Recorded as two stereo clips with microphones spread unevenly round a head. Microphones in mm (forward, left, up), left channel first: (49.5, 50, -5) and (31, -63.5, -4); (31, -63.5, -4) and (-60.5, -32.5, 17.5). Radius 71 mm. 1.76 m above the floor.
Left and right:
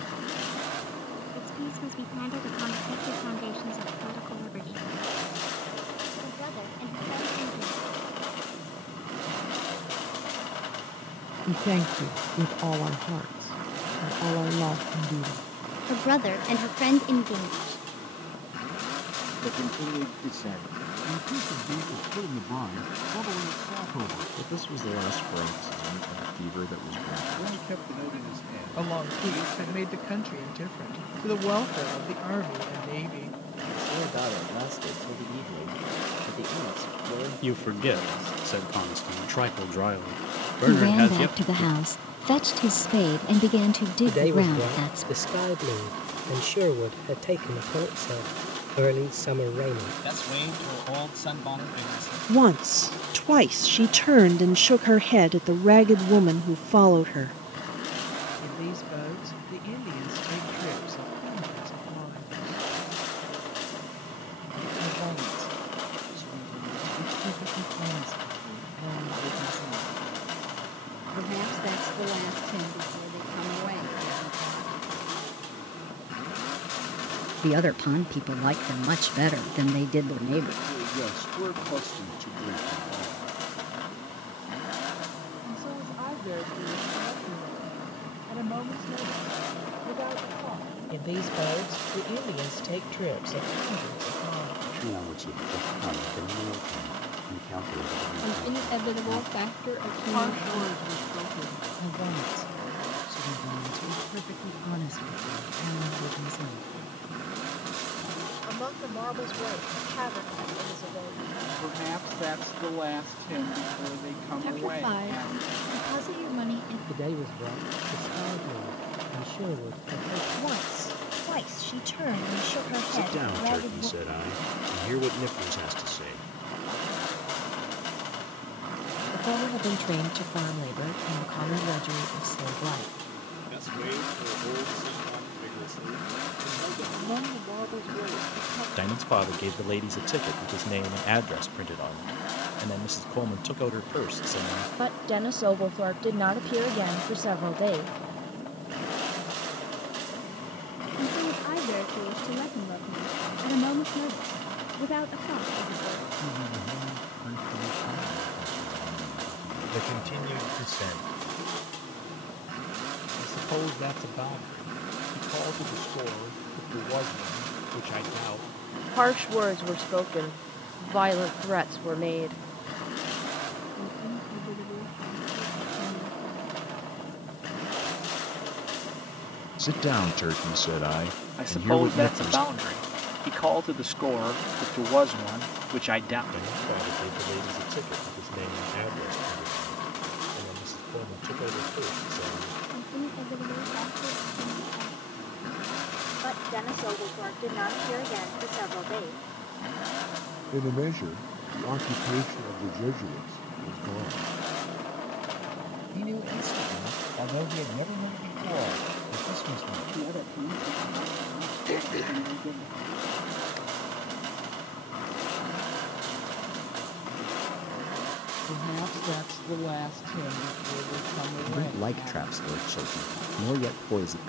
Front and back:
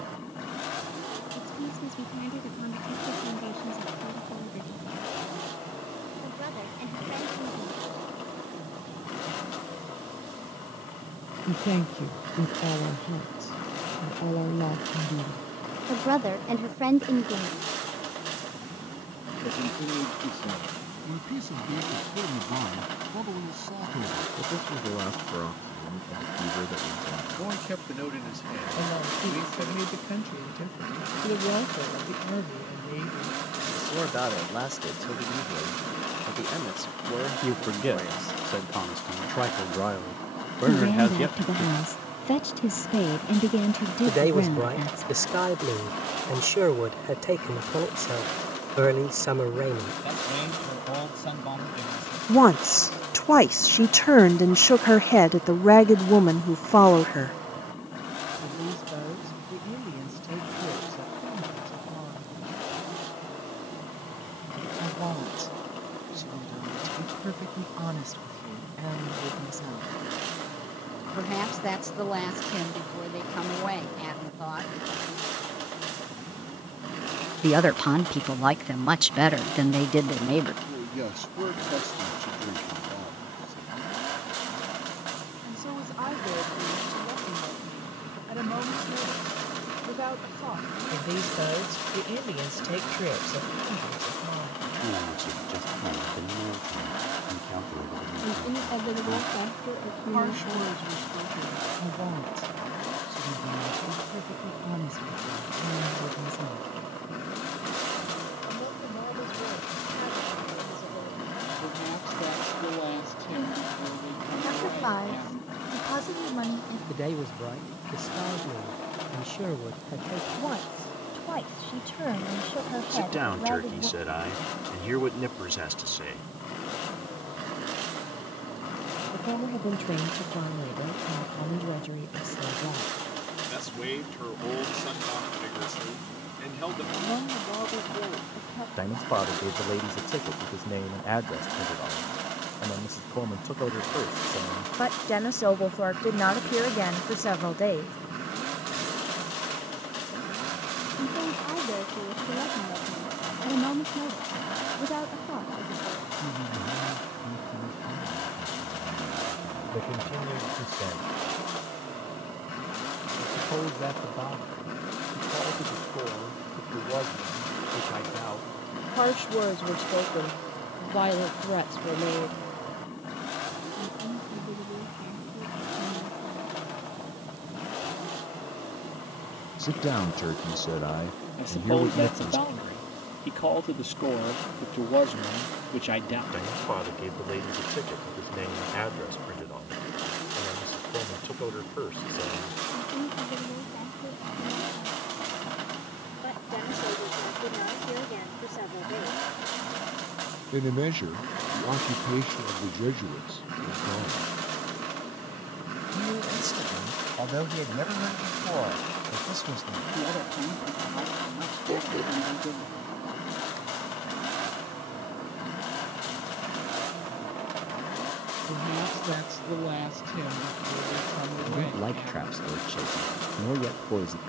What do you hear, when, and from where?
1.4 s a woman speaking: 10° left; by 4.9 s 5° right
6.2 s a woman speaking: 140° left
11.5 s a woman speaking: 25° right
15.9 s a woman speaking: 100° left
19.4 s a man speaking: 20° left
21.1 s a man speaking: 170° left
24.4 s a man speaking: 60° left
27.3 s a man speaking: 110° right
28.8 s a woman speaking: straight ahead
33.8 s a man speaking: 120° right
37.4 s a man speaking: 70° left
40.7 s a woman speaking: 35° left
44.1 s a man speaking: 140° right
50.0 s a man speaking: 40° left
52.3 s a woman speaking: 85° right
58.4 s a woman speaking: 90° left
64.8 s a woman speaking: 145° right
71.1 s a woman speaking: 105° right
77.4 s a woman speaking: 120° right
80.7 s a man speaking: 135° left
85.4 s a woman speaking: 160° right
90.9 s a woman speaking: 140° left
94.7 s a man speaking: 170° left
98.2 s a woman speaking: 35° left
100.1 s a woman speaking: 160° left
101.8 s a woman speaking: 110° left
108.5 s a woman speaking: 5° right
111.6 s a woman speaking: 30° right
114.4 s a woman speaking: 75° right
116.9 s a man speaking: 115° right
120.4 s a woman speaking: 65° left
122.9 s a man speaking: 130° right
129.1 s a woman speaking: 40° left
133.5 s a man speaking: 110° right
136.9 s a woman speaking: 65° right
138.8 s a man speaking: 55° left
144.8 s a woman speaking: 85° right
151.0 s a woman speaking: 70° left
156.2 s a man speaking: 10° left
159.7 s a man speaking: 85° left
163.2 s a man speaking: 60° left
169.0 s a woman speaking: 25° right
173.8 s a woman speaking: 135° left
179.6 s a man speaking: 45° left
181.4 s a man speaking: 15° right
186.3 s a man speaking: 95° right
192.7 s a woman speaking: 30° left
196.2 s a woman speaking: 10° left
200.5 s a man speaking: 170° right
205.9 s a man speaking: 150° right
209.9 s a woman speaking: 145° right
211.7 s throat clearing: 100° left
218.5 s a woman speaking: 145° left
221.4 s a man speaking: 85° left